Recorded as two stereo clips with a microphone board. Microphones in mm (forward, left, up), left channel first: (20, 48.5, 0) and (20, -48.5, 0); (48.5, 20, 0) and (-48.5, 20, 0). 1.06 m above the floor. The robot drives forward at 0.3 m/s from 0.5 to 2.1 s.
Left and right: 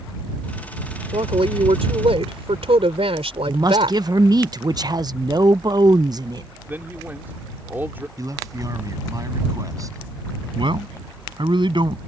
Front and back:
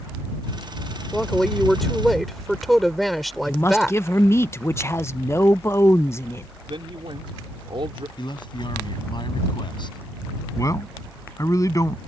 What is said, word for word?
Luckily, you were too late, for Tota vanished like must that. Must give her meat, which has no bones in it. Then he went, all dr- He left the army at my request. Well, I really don't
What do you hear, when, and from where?
1.1 s a woman speaking: 85° right; by 4.5 s 90° right
3.5 s a man speaking: 55° right
6.7 s a man speaking: 160° right
8.2 s a man speaking: 35° right
10.6 s a man speaking: 55° right